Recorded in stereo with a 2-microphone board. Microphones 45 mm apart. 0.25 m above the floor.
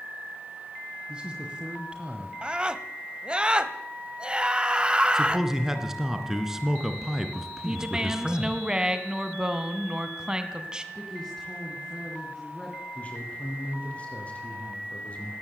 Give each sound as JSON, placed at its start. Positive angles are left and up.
{"t": 1.1, "sound": "a man speaking", "side_deg": -20, "distance_m": 1.7}
{"t": 2.4, "sound": "a scream", "side_deg": -20, "distance_m": 1.0}
{"t": 5.1, "sound": "a man speaking", "side_deg": -10, "distance_m": 2.5}
{"t": 7.7, "sound": "a woman speaking", "side_deg": -15, "distance_m": 2.0}
{"t": 10.9, "sound": "a woman speaking", "side_deg": 10, "distance_m": 3.5}
{"t": 12.9, "sound": "a man speaking", "side_deg": 30, "distance_m": 6.0}